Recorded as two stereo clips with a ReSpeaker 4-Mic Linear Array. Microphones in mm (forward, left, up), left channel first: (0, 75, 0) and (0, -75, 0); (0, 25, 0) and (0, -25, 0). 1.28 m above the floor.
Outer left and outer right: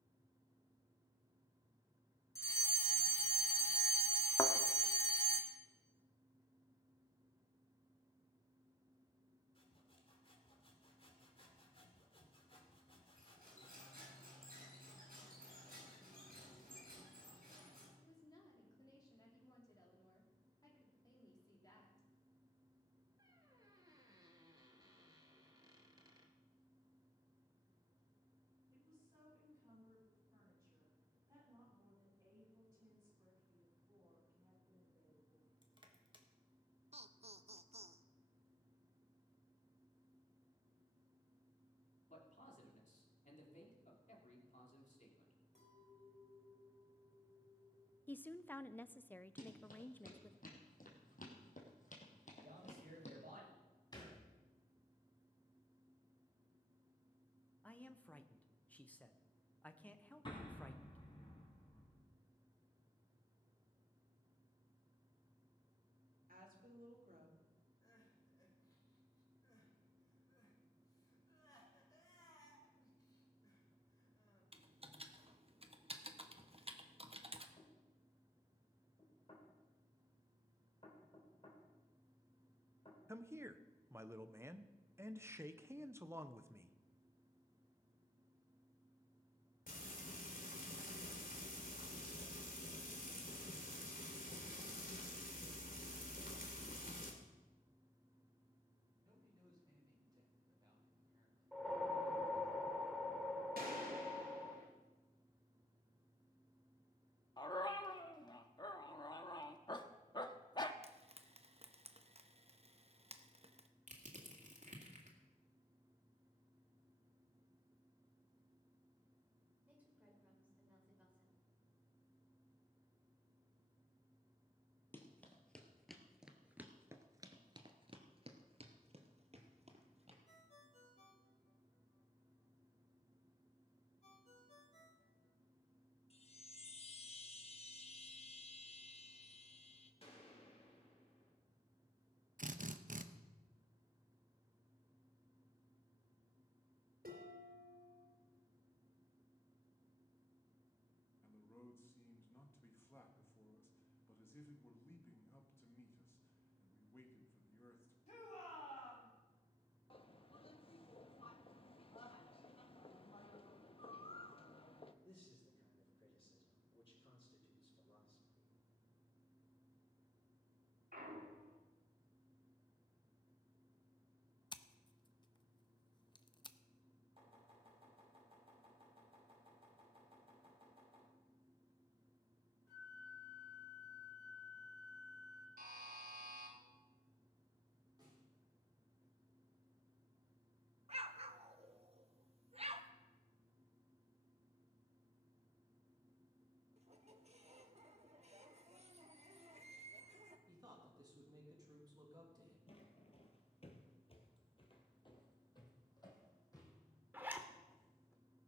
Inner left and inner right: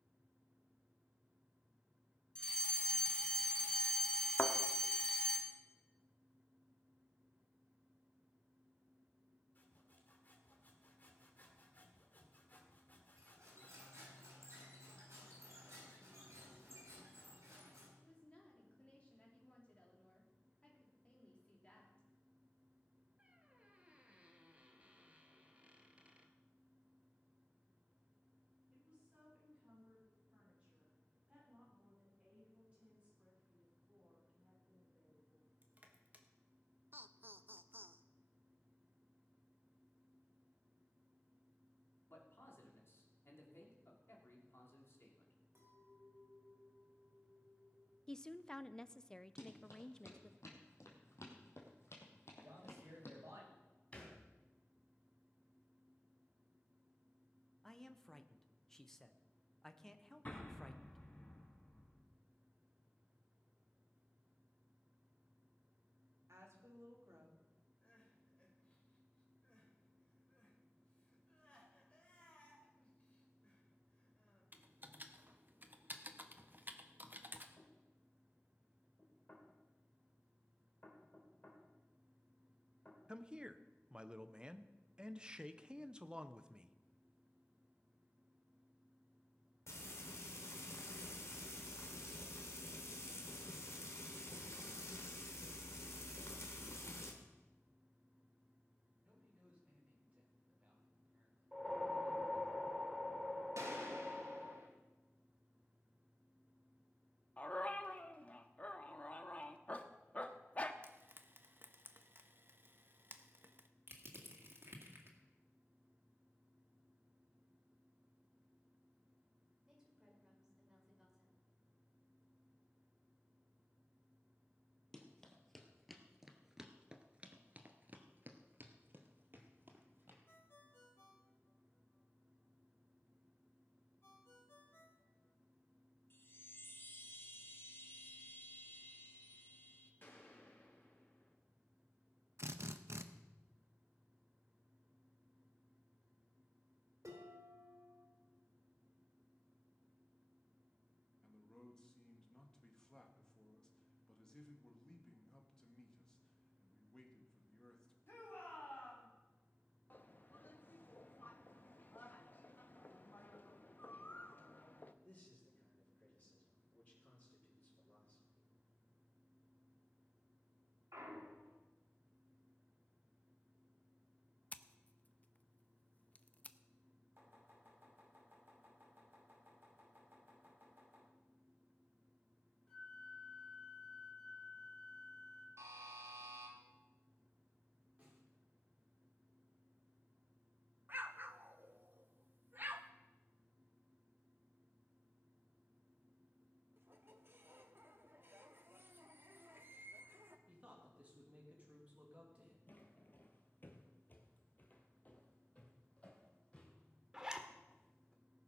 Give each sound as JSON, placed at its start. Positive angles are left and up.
{"t": 2.4, "sound": "a fire alarm", "side_deg": 20, "distance_m": 2.5}
{"t": 4.4, "sound": "a thud", "side_deg": 20, "distance_m": 1.1}
{"t": 9.6, "sound": "sawing", "side_deg": 35, "distance_m": 2.5}
{"t": 13.2, "sound": "cutlery clinking", "side_deg": -65, "distance_m": 7.5}
{"t": 18.0, "sound": "a woman speaking", "side_deg": 25, "distance_m": 3.5}
{"t": 23.2, "sound": "a squeak", "side_deg": -25, "distance_m": 1.8}
{"t": 28.7, "sound": "a woman speaking", "side_deg": -25, "distance_m": 8.5}
{"t": 35.6, "sound": "crushing", "side_deg": -30, "distance_m": 1.4}
{"t": 36.9, "sound": "laughter", "side_deg": -45, "distance_m": 0.6}
{"t": 42.1, "sound": "a man speaking", "side_deg": 55, "distance_m": 3.0}
{"t": 45.5, "sound": "a clink", "side_deg": -50, "distance_m": 4.5}
{"t": 48.1, "sound": "a woman speaking", "side_deg": 15, "distance_m": 0.5}
{"t": 49.4, "sound": "running footsteps", "side_deg": 65, "distance_m": 3.0}
{"t": 52.4, "sound": "a man speaking", "side_deg": -65, "distance_m": 5.0}
{"t": 53.9, "sound": "a thud", "side_deg": 25, "distance_m": 2.5}
{"t": 57.6, "sound": "a man speaking", "side_deg": 10, "distance_m": 0.8}
{"t": 60.2, "sound": "an explosion", "side_deg": 35, "distance_m": 2.5}
{"t": 66.3, "sound": "a woman speaking", "side_deg": -65, "distance_m": 3.0}
{"t": 67.8, "sound": "crying", "side_deg": 25, "distance_m": 3.0}
{"t": 74.5, "sound": "typing on a keyboard", "side_deg": -40, "distance_m": 1.0}
{"t": 77.6, "sound": "knocking", "side_deg": 35, "distance_m": 3.5}
{"t": 83.1, "sound": "a man speaking", "side_deg": -15, "distance_m": 0.7}
{"t": 89.7, "sound": "frying", "side_deg": 70, "distance_m": 2.0}
{"t": 99.0, "sound": "a man speaking", "side_deg": -25, "distance_m": 5.0}
{"t": 101.5, "sound": "a whoosh", "side_deg": 0, "distance_m": 1.7}
{"t": 103.6, "sound": "a gunshot", "side_deg": -80, "distance_m": 2.5}
{"t": 107.4, "sound": "a dog barking", "side_deg": 30, "distance_m": 0.9}
{"t": 110.8, "sound": "frying", "side_deg": -45, "distance_m": 0.8}
{"t": 113.9, "sound": "crushing", "side_deg": -55, "distance_m": 2.0}
{"t": 119.7, "sound": "a woman speaking", "side_deg": -10, "distance_m": 5.0}
{"t": 124.9, "sound": "running footsteps", "side_deg": 10, "distance_m": 2.0}
{"t": 130.3, "sound": "a ringtone", "side_deg": 50, "distance_m": 3.0}
{"t": 136.1, "sound": "a chime", "side_deg": 45, "distance_m": 1.0}
{"t": 140.0, "sound": "a gunshot", "side_deg": 40, "distance_m": 2.0}
{"t": 142.4, "sound": "a drill", "side_deg": -60, "distance_m": 0.7}
{"t": 147.0, "sound": "dishes clattering", "side_deg": -85, "distance_m": 3.5}
{"t": 151.2, "sound": "a man speaking", "side_deg": 15, "distance_m": 1.9}
{"t": 158.1, "sound": "a shout", "side_deg": 50, "distance_m": 4.0}
{"t": 159.9, "sound": "a bird", "side_deg": 40, "distance_m": 0.7}
{"t": 165.0, "sound": "a man speaking", "side_deg": 30, "distance_m": 3.5}
{"t": 170.9, "sound": "a clunk", "side_deg": -85, "distance_m": 2.0}
{"t": 174.5, "sound": "scissors", "side_deg": 30, "distance_m": 0.5}
{"t": 177.2, "sound": "chopping", "side_deg": -40, "distance_m": 6.0}
{"t": 182.7, "sound": "a flute", "side_deg": 20, "distance_m": 3.0}
{"t": 185.6, "sound": "a buzzer", "side_deg": -70, "distance_m": 3.0}
{"t": 188.0, "sound": "a snare drum", "side_deg": -30, "distance_m": 5.0}
{"t": 190.9, "sound": "an explosion", "side_deg": -40, "distance_m": 0.7}
{"t": 196.8, "sound": "a squeak", "side_deg": -45, "distance_m": 1.0}
{"t": 200.5, "sound": "a man speaking", "side_deg": -25, "distance_m": 2.5}
{"t": 202.7, "sound": "footsteps", "side_deg": 40, "distance_m": 1.7}
{"t": 207.1, "sound": "a zipper", "side_deg": -15, "distance_m": 1.1}